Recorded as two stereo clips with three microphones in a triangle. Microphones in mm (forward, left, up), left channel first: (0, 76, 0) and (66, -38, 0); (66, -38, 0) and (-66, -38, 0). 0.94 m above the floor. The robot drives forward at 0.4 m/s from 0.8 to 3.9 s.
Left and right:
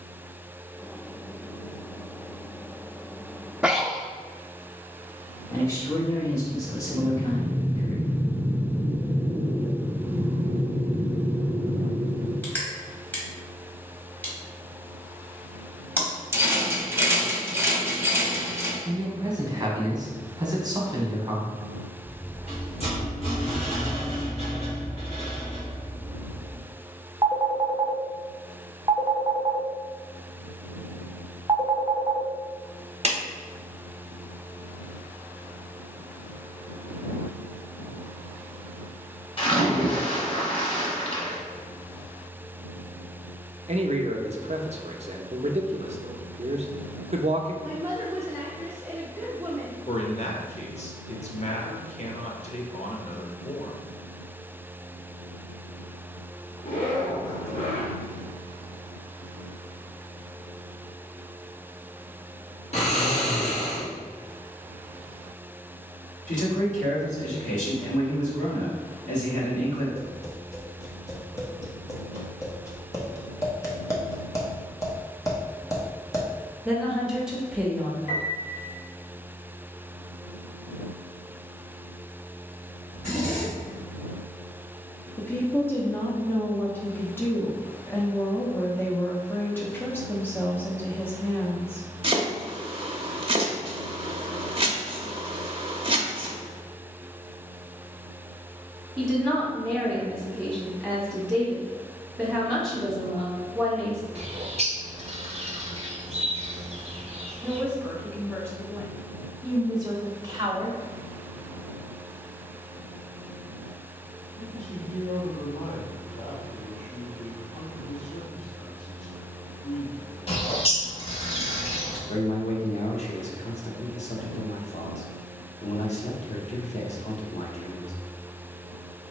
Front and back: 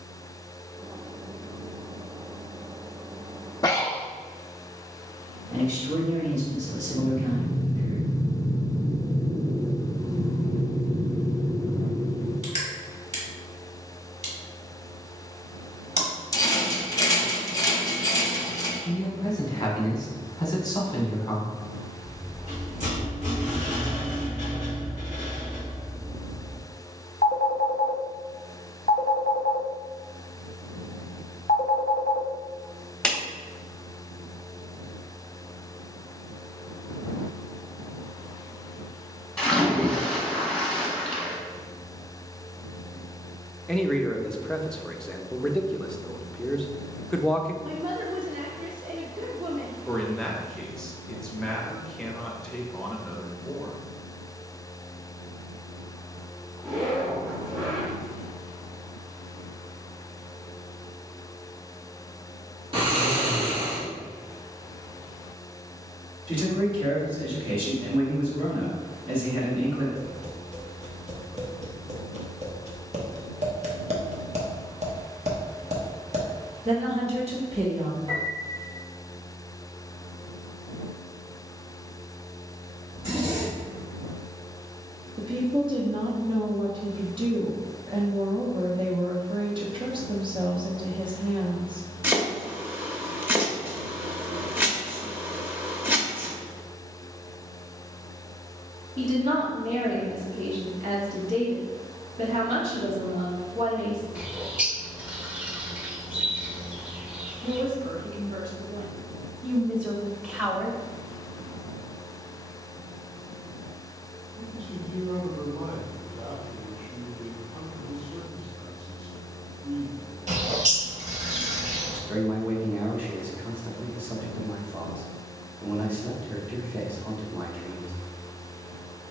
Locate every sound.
3.6 s breathing: 15° left, 0.5 m; by 4.1 s 25° left, 0.5 m
5.5 s a man speaking: 175° right, 1.5 m
7.0 s breathing: 170° left, 1.3 m
12.4 s crushing: 165° right, 1.1 m
16.3 s a rattle: 5° right, 0.6 m
18.9 s a man speaking: 25° right, 1.0 m
22.0 s a rattle: 160° left, 1.8 m
27.2 s a phone ringing: straight ahead, 0.6 m
33.0 s a clap: 80° right, 0.8 m
39.4 s a splash: 85° left, 1.1 m
43.7 s a man speaking: 85° right, 0.5 m
47.6 s a woman speaking: 135° right, 0.6 m
49.9 s a man speaking: 85° left, 0.8 m
56.6 s a zipper: 95° left, 1.7 m
62.7 s snoring: 140° left, 1.2 m
66.3 s a man speaking: 135° left, 2.0 m
70.0 s tapping: straight behind, 0.8 m
76.7 s a woman speaking: 145° right, 1.0 m
78.1 s a piano: 130° left, 1.8 m
82.9 s a zipper: 135° left, 1.9 m
85.2 s a woman speaking: straight behind, 0.7 m
92.0 s chopping: 105° right, 0.7 m
99.0 s a woman speaking: 155° right, 1.8 m
104.2 s a bird: 100° right, 0.6 m
107.4 s a woman speaking: 165° right, 1.8 m
109.4 s a woman speaking: 105° right, 0.9 m
114.3 s a man speaking: 140° left, 1.4 m
120.3 s a bird: 160° left, 0.7 m
122.1 s a man speaking: 105° left, 0.8 m